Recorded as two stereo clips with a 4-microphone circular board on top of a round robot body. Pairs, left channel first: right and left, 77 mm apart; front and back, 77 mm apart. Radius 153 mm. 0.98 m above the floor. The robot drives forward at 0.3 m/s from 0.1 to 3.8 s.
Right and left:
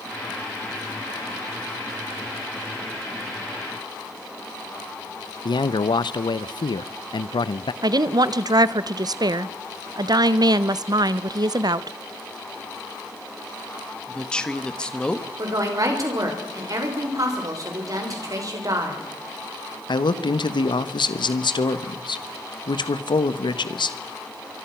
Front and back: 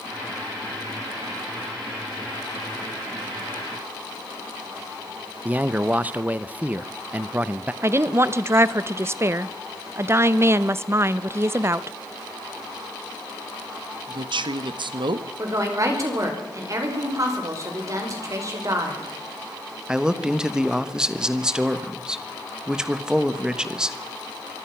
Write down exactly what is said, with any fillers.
The anger washed away the fear and brought him back. I didn't want to drive her to despair. A dying man must mind what he is about. The tree that smoked? We're going right to work, and everything possible shall be done to trace your daughter. I looked into the offices and storerooms, which were full of riches.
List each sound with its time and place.
5.5 s a man speaking: 110° right, 0.7 m
7.8 s a woman speaking: 125° left, 0.9 m
14.1 s a woman speaking: 170° right, 1.4 m
15.4 s a woman speaking: 130° left, 5 m
19.9 s a man speaking: 100° right, 1.5 m